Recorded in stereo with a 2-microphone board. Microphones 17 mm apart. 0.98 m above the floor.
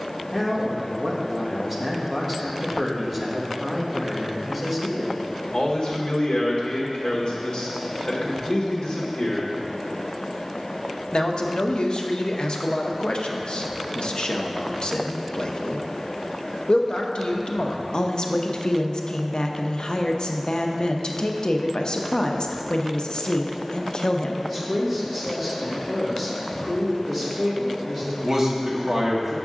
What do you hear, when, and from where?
0.3 s a man speaking: centre (ahead or behind), 1.4 m
5.5 s a man speaking: 55° left (ahead or behind), 1.2 m
11.1 s a man speaking: 80° left, 0.7 m
17.9 s a woman speaking: 55° left (ahead or behind), 0.5 m
24.3 s a man speaking: centre (ahead or behind), 2.5 m
28.2 s a man speaking: 25° right (ahead or behind), 1.3 m